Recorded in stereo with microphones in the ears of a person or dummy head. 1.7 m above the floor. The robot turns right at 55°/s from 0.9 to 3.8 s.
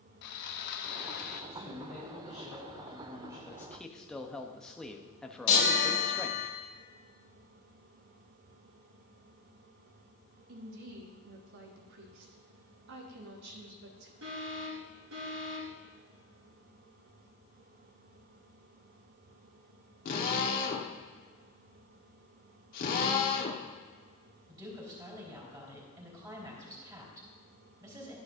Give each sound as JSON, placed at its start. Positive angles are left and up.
{"t": 0.2, "sound": "sawing", "side_deg": 55, "distance_m": 0.6}
{"t": 1.5, "sound": "a man speaking", "azimuth_deg": 95, "distance_m": 4.0}
{"t": 3.5, "sound": "a man speaking", "side_deg": 20, "distance_m": 0.7}
{"t": 5.5, "sound": "a chime", "side_deg": 70, "distance_m": 1.6}
{"t": 10.5, "sound": "a woman speaking", "side_deg": -60, "distance_m": 1.3}
{"t": 14.2, "sound": "an alarm", "side_deg": -80, "distance_m": 3.5}
{"t": 20.1, "sound": "a drill", "side_deg": 50, "distance_m": 1.1}
{"t": 24.5, "sound": "a woman speaking", "side_deg": -25, "distance_m": 3.5}